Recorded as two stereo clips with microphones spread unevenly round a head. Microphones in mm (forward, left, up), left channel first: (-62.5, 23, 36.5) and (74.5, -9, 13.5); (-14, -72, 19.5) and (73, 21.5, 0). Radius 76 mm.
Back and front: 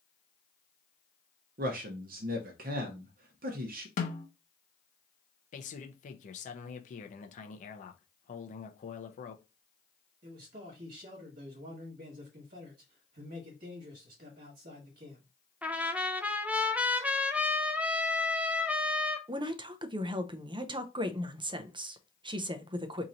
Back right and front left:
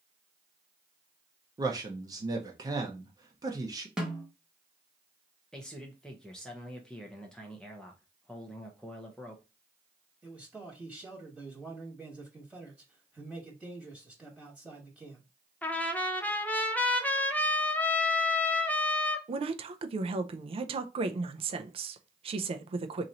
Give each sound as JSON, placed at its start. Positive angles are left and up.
{"t": 1.6, "sound": "a man speaking", "azimuth_deg": -10, "distance_m": 0.7}
{"t": 4.0, "sound": "a snare drum", "azimuth_deg": 130, "distance_m": 0.9}
{"t": 5.5, "sound": "a man speaking", "azimuth_deg": 135, "distance_m": 0.8}
{"t": 10.2, "sound": "a man speaking", "azimuth_deg": -35, "distance_m": 1.2}
{"t": 15.6, "sound": "a trumpet", "azimuth_deg": -50, "distance_m": 0.5}
{"t": 19.3, "sound": "a woman speaking", "azimuth_deg": 25, "distance_m": 0.5}